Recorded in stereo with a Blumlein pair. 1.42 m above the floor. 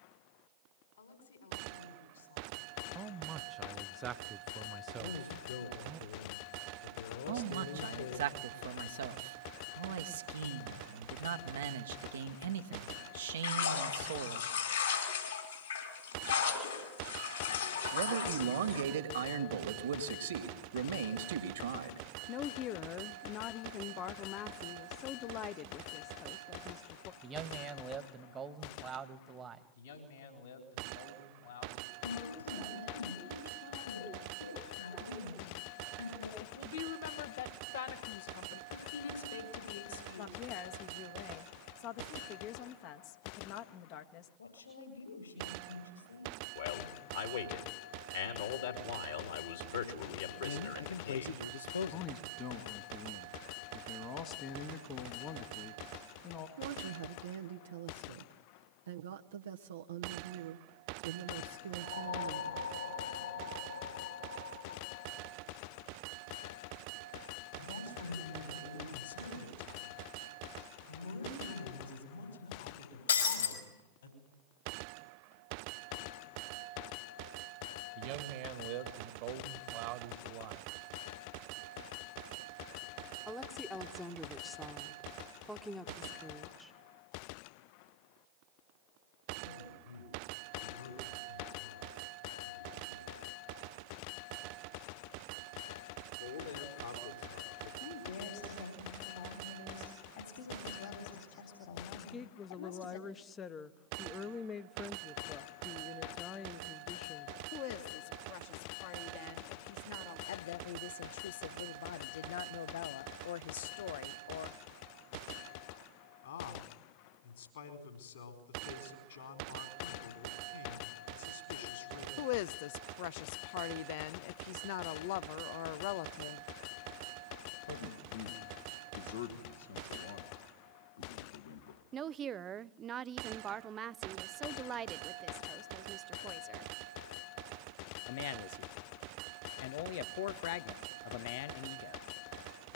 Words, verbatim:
How much I exacted for myself. How much I exacted for myself. How I schemed and did not manage to gain anything but shame and sorrow. Whether elongated iron bullets would succeed remains to be tried. No hero, not even Bartle Masson, was so delighted with this toast as Mister Foot. The young man lived in a golden cloud of delight. The young man lived in a golden cloud of Do you remember that Banneker's company? Phoenix begged to be excused. Lapierre, as he drew away, saw the two figures on the fence, but not in the darkness. What shall I do? She Well, I waited, and all that while I was virtually a prisoner in the cave. Ponies don't like the wind. If they're all standing the cold wonderfully, then all Fortune had a dandy telescope, and got the vessel under view in the most skillful way. The young man lived in a golden cloud of delight. Alexei Alexandrovich sighed, plucking up his courage. Skate was a little Irish setter who early made friends with Buck, who, in a dying condition. Who is this precious party then? He's not on. Evidently, this intrusive little body did not know Bella, or his story, or. Ah, in spite of himself, the face of John Mark became a suspicious ring. Who is this precious party then, if he's not a lover or a relative? No hearer, not even Bartle Masson, was so delighted with this toast as Mister Poyser. A man was he, and only a poor fragment of a man in ego.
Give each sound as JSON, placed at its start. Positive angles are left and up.
{"t": 0.9, "sound": "a woman speaking", "azimuth_deg": 70, "distance_m": 6.0}
{"t": 3.0, "sound": "a man speaking", "azimuth_deg": -25, "distance_m": 0.5}
{"t": 5.0, "sound": "a man speaking", "azimuth_deg": 60, "distance_m": 5.0}
{"t": 7.3, "sound": "a man speaking", "azimuth_deg": -65, "distance_m": 1.5}
{"t": 13.4, "sound": "a splash", "azimuth_deg": 70, "distance_m": 4.0}
{"t": 17.9, "sound": "a man speaking", "azimuth_deg": -60, "distance_m": 2.0}
{"t": 22.3, "sound": "a woman speaking", "azimuth_deg": 35, "distance_m": 0.7}
{"t": 27.2, "sound": "a man speaking", "azimuth_deg": -20, "distance_m": 1.6}
{"t": 29.8, "sound": "a man speaking", "azimuth_deg": 65, "distance_m": 4.5}
{"t": 32.0, "sound": "a woman speaking", "azimuth_deg": 70, "distance_m": 7.5}
{"t": 36.4, "sound": "a woman speaking", "azimuth_deg": 60, "distance_m": 1.5}
{"t": 38.7, "sound": "a woman speaking", "azimuth_deg": 60, "distance_m": 4.5}
{"t": 40.2, "sound": "a woman speaking", "azimuth_deg": 40, "distance_m": 1.4}
{"t": 44.4, "sound": "a woman speaking", "azimuth_deg": 70, "distance_m": 9.0}
{"t": 46.5, "sound": "a man speaking", "azimuth_deg": 60, "distance_m": 3.5}
{"t": 50.4, "sound": "a man speaking", "azimuth_deg": 70, "distance_m": 1.1}
{"t": 51.9, "sound": "a man speaking", "azimuth_deg": 30, "distance_m": 2.0}
{"t": 56.6, "sound": "a woman speaking", "azimuth_deg": -65, "distance_m": 1.0}
{"t": 61.8, "sound": "a whoosh", "azimuth_deg": 70, "distance_m": 6.5}
{"t": 67.6, "sound": "a woman speaking", "azimuth_deg": 70, "distance_m": 6.0}
{"t": 73.1, "sound": "breaking glass", "azimuth_deg": 70, "distance_m": 5.5}
{"t": 78.0, "sound": "a man speaking", "azimuth_deg": -45, "distance_m": 1.7}
{"t": 83.2, "sound": "a woman speaking", "azimuth_deg": 5, "distance_m": 1.4}
{"t": 89.5, "sound": "a man speaking", "azimuth_deg": 65, "distance_m": 6.0}
{"t": 96.2, "sound": "a man speaking", "azimuth_deg": 65, "distance_m": 4.0}
{"t": 97.8, "sound": "a woman speaking", "azimuth_deg": 55, "distance_m": 3.5}
{"t": 102.0, "sound": "a woman speaking", "azimuth_deg": 25, "distance_m": 1.2}
{"t": 107.5, "sound": "a woman speaking", "azimuth_deg": 50, "distance_m": 1.9}
{"t": 110.3, "sound": "a woman speaking", "azimuth_deg": 60, "distance_m": 0.5}
{"t": 116.2, "sound": "a man speaking", "azimuth_deg": 60, "distance_m": 4.5}
{"t": 122.2, "sound": "a woman speaking", "azimuth_deg": 50, "distance_m": 0.5}
{"t": 127.7, "sound": "a man speaking", "azimuth_deg": 65, "distance_m": 1.8}
{"t": 131.9, "sound": "a woman speaking", "azimuth_deg": -25, "distance_m": 0.6}
{"t": 138.1, "sound": "a man speaking", "azimuth_deg": 55, "distance_m": 0.6}